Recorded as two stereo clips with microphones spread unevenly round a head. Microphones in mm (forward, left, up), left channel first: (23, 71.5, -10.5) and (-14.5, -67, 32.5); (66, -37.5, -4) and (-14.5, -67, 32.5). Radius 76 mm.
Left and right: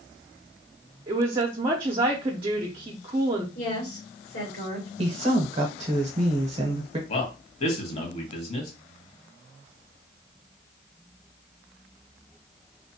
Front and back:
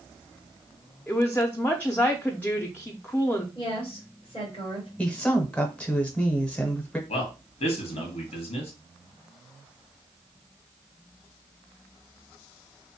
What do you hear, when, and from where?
1.1 s a woman speaking: 45° right, 0.5 m
3.5 s a woman speaking: 75° left, 1.8 m
5.0 s a woman speaking: 55° right, 0.8 m
7.1 s a man speaking: 25° left, 1.1 m